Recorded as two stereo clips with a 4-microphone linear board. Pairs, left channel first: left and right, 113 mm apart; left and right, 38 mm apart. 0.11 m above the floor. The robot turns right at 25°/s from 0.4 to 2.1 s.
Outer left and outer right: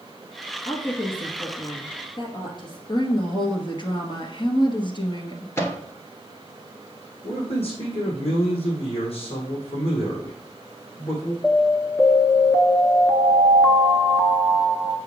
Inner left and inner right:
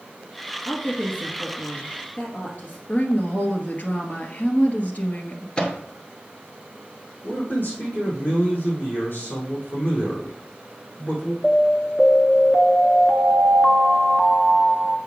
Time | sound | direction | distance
0.7 | a woman speaking | 75° left | 1.9 m
2.9 | a woman speaking | 45° left (ahead or behind) | 1.6 m
5.6 | a microwave | 25° left (ahead or behind) | 1.2 m
7.2 | a man speaking | 60° left (ahead or behind) | 4.5 m
11.4 | an alarm | 25° left (ahead or behind) | 1.1 m